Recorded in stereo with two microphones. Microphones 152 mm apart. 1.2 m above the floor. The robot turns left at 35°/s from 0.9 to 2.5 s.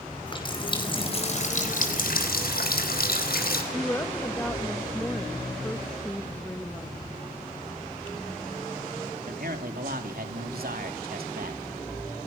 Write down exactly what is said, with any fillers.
We were up and about this morning. First seemed pretty much. Apparently the lobby had no desire to test men.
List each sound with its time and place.
0.1 s a running tap: 150° left, 4.5 m; by 3.6 s 90° left, 4.5 m
3.7 s a woman speaking: 10° left (ahead or behind), 1.3 m
9.3 s a man speaking: 75° right (ahead or behind), 3 m